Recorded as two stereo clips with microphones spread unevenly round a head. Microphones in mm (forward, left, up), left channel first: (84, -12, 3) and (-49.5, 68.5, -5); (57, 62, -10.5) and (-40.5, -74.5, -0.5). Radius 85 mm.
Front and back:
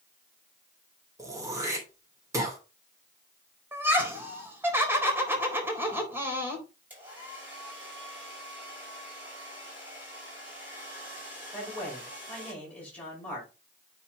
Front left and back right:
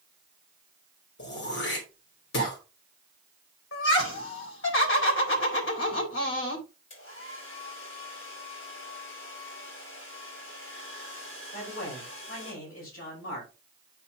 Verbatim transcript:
By the way, my name is John Mark.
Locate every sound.
1.2 s throat clearing: 80° left, 3 m
3.7 s laughter: 75° left, 4 m
6.9 s a hair dryer: 70° left, 6 m
11.5 s a man speaking: 50° left, 5 m